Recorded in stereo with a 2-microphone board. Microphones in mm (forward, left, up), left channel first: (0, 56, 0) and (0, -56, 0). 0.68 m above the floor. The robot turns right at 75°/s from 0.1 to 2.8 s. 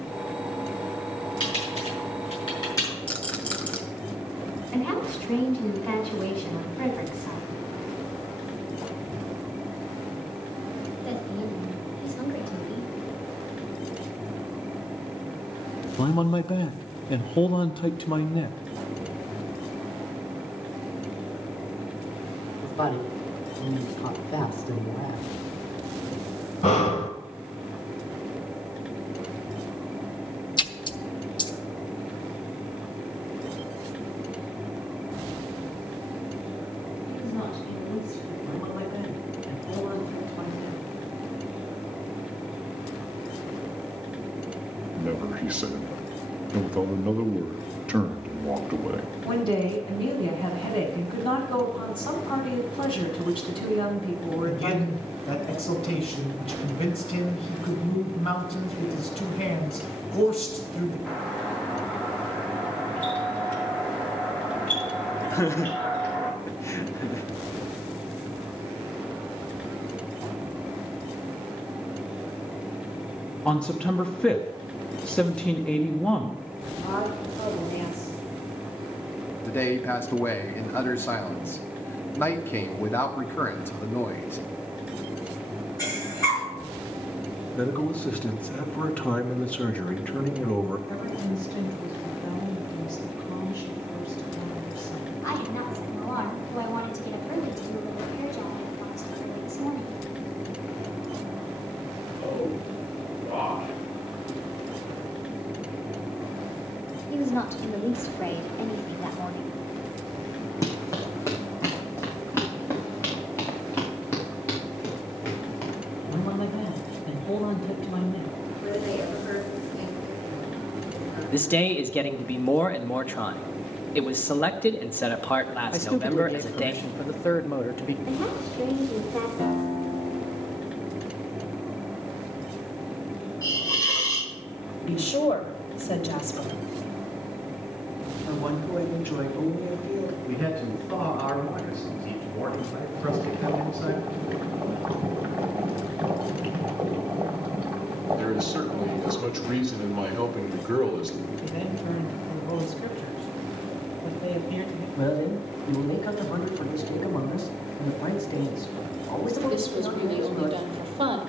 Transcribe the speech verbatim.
And how strange the infatuation on Frederick's side. Says Andy. He's hungry, Toby. Climb on my back and hold on tight to my neck. His body almost caught fast in the laugh. Never, he said, and without another word, turned and walked away. One day, Amelia had a headache and could not go upon some party of pleasure to which the two young people were invited. Again, that exultation which convinced him he could move mountains with his two hands coursed through the... On September fifth, seventeen eighty-one. Oh, yes. The day passed away in utter silence. Night came without recurrence of the noise. Medical assistants sat for a time in the surgery, turning it over. Every instinct was rebelling against the calm she forced upon herself. I had not set an alarm, though I wanted to get up early to do a little repair job I had promised to early this morning. Oh, God. He was not in the least afraid of anything that morning. I'm on my back and hold on tight to my neck. Whether they ever heard This day is getting to be more and more trying. It was selected and set apart last November as a day for the third motor to be. And how strange and fascinating. Be sure, said Jasper. And one who had enjoyed only a feeling. We had to thaw our moccasins each morning by thrusting them inside the door. There is certainly as much reason in my helping the girl as... He then turned to the Holy Scriptures. But they appeared to him. Well then, we will make out a hundred for this Jake among us, and the fight stays. Always about this was really only done for fun.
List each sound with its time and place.
1.4 s typing on a keyboard: 45° left (ahead or behind), 6.5 m; by 2.9 s 30° left (ahead or behind), 6.5 m
3.1 s a rattle: 10° left (ahead or behind), 1.2 m
4.7 s a woman speaking: 15° left (ahead or behind), 5 m
11.0 s a woman speaking: 10° left (ahead or behind), 4 m
16.0 s a man speaking: 45° left (ahead or behind), 0.8 m
22.6 s a woman speaking: 55° left (ahead or behind), 2.0 m
26.6 s breathing: 85° left, 1.8 m
30.6 s a splash: 45° left (ahead or behind), 0.6 m
37.1 s a woman speaking: 15° left (ahead or behind), 6 m
38.4 s a man speaking: 20° left (ahead or behind), 4 m
45.0 s a man speaking: 10° right (ahead or behind), 0.8 m
49.2 s a woman speaking: 50° left (ahead or behind), 5 m
54.5 s a man speaking: 55° left (ahead or behind), 5 m
61.1 s a doorbell: 10° left (ahead or behind), 4 m
65.3 s laughter: 25° left (ahead or behind), 0.9 m
73.5 s a man speaking: 10° left (ahead or behind), 0.9 m
76.8 s a woman speaking: 20° left (ahead or behind), 2.5 m
79.5 s a man speaking: 20° left (ahead or behind), 1.1 m
85.8 s breathing: 35° left (ahead or behind), 6.5 m
87.5 s a man speaking: 10° left (ahead or behind), 1.2 m
90.9 s a woman speaking: 35° left (ahead or behind), 4.5 m
95.2 s a woman speaking: 30° left (ahead or behind), 4.5 m
102.2 s a man speaking: 45° left (ahead or behind), 8.5 m
107.1 s a woman speaking: 20° left (ahead or behind), 1.4 m
110.6 s running footsteps: 30° left (ahead or behind), 3 m; by 115.8 s 20° left (ahead or behind), 6.5 m
116.1 s a man speaking: 75° left (ahead or behind), 2.5 m
118.6 s a woman speaking: 25° left (ahead or behind), 7.5 m
121.3 s a man speaking: 15° left (ahead or behind), 0.8 m
125.7 s a man speaking: 20° left (ahead or behind), 0.7 m
128.1 s a woman speaking: 10° left (ahead or behind), 2.5 m
129.4 s a guitar: 40° left (ahead or behind), 5.5 m
133.4 s a hiss: 30° left (ahead or behind), 1.6 m
134.8 s a woman speaking: 65° left (ahead or behind), 2.5 m
138.3 s a woman speaking: 15° left (ahead or behind), 3.5 m
140.3 s a man speaking: 15° left (ahead or behind), 8.5 m
142.9 s boiling: 15° right (ahead or behind), 2.5 m
148.2 s a man speaking: 10° right (ahead or behind), 1.8 m
151.4 s a man speaking: 65° left (ahead or behind), 2.5 m
155.0 s a man speaking: 45° left (ahead or behind), 2.5 m
159.5 s a woman speaking: 55° right (ahead or behind), 1.8 m